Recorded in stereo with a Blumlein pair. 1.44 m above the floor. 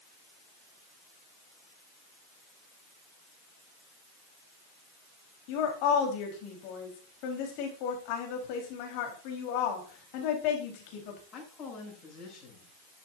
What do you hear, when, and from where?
5.5 s a woman speaking: 45° left, 3.5 m
11.3 s a woman speaking: 30° left, 7.5 m